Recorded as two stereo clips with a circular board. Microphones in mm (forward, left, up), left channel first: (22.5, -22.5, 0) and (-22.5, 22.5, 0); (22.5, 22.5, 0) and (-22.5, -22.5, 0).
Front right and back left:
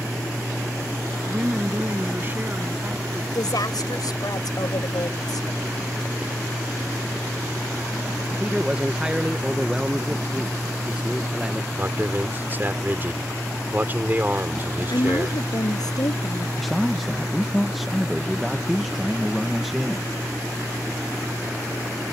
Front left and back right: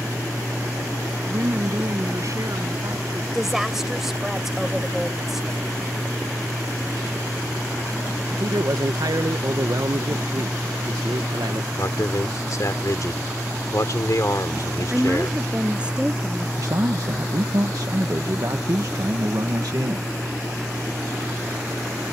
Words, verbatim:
Disaster spreads over the Golden State. Peter was entirely overwhelmed with grief. His new calamity. Doctor Vince sat rigid, watching the arms of his I chair. I might have been mistaken. Besides that, we thought Cyber were Doctor's trying to run us in.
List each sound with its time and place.
1.2 s a woman speaking: 165° right
3.3 s a woman speaking: 50° right
8.4 s a man speaking: 150° right
11.8 s a man speaking: 75° left
14.9 s a woman speaking: 60° right
16.6 s a man speaking: 135° right